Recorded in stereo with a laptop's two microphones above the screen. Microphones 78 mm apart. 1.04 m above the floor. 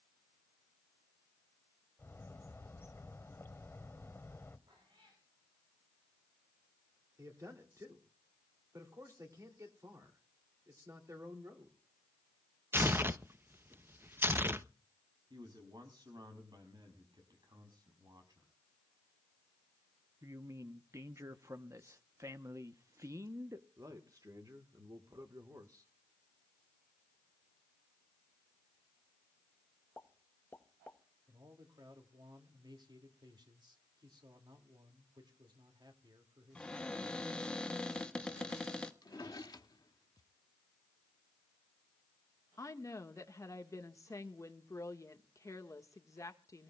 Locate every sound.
2.0 s a bird: 30° left (ahead or behind), 1.1 m
4.7 s a cat meowing: 80° right, 9 m
7.2 s a man speaking: 45° right (ahead or behind), 2.5 m
12.7 s tearing paper: 30° right (ahead or behind), 0.6 m
15.3 s a man speaking: 60° right (ahead or behind), 7 m
20.2 s a man speaking: 40° right (ahead or behind), 0.7 m
23.8 s a man speaking: 45° right (ahead or behind), 1.2 m
30.0 s a pop: 20° left (ahead or behind), 1.6 m
31.3 s a man speaking: 70° right (ahead or behind), 2 m
36.5 s a cupboard door: 10° left (ahead or behind), 1.3 m
39.0 s a drawer: 60° left (ahead or behind), 0.7 m
42.6 s a woman speaking: 40° left (ahead or behind), 1.3 m